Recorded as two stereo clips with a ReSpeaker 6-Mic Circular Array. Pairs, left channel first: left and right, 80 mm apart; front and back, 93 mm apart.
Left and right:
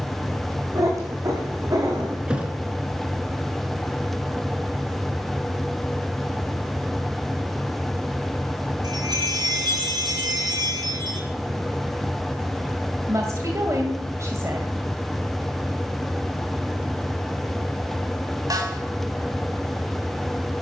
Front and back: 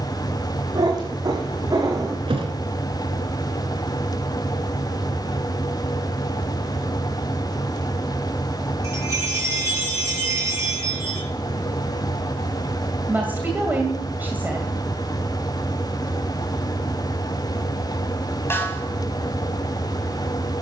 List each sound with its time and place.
0.8 s a cat meowing: 140° right, 5 m; by 2.2 s 130° right, 5.5 m
2.3 s a thud: 165° right, 2.5 m
8.8 s a chime: 120° right, 7 m
13.1 s a woman speaking: 115° right, 2 m
18.5 s a snare drum: 60° right, 3 m